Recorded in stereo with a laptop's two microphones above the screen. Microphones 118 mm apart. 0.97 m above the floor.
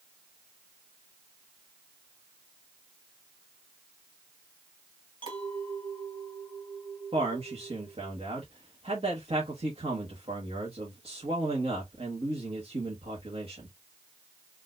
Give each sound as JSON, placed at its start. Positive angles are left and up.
{"t": 5.2, "sound": "a clink", "side_deg": -45, "distance_m": 3.0}
{"t": 7.1, "sound": "a man speaking", "side_deg": -55, "distance_m": 1.5}